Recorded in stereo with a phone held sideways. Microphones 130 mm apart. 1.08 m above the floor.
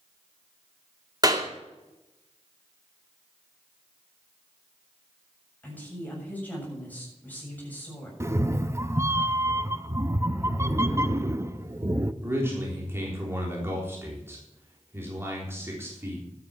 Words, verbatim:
And he of his gentleness received his sword. Originally, he came from one of the Gulf states. His length six feet.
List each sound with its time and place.
1.2 s a clap: 35° right (ahead or behind), 2 m
5.6 s a woman speaking: 15° left (ahead or behind), 7.5 m
8.2 s a cat meowing: 25° right (ahead or behind), 0.6 m
12.2 s a man speaking: 20° right (ahead or behind), 3.5 m